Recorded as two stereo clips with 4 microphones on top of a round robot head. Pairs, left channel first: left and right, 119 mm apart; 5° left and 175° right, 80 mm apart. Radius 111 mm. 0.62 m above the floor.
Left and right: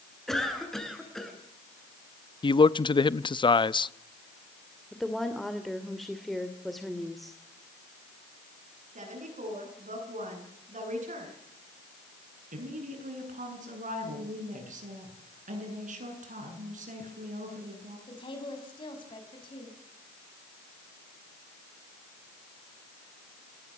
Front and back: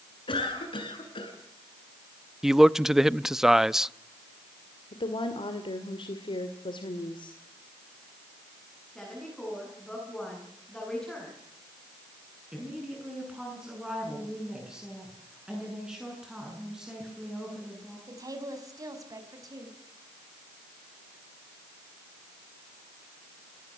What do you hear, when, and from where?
0.3 s a cough: 5° left, 8 m
2.4 s a man speaking: 105° left, 0.8 m
4.9 s a woman speaking: straight ahead, 2 m
8.9 s a woman speaking: 75° right, 9 m
12.5 s a woman speaking: 90° right, 8 m
18.1 s a woman speaking: 145° left, 5.5 m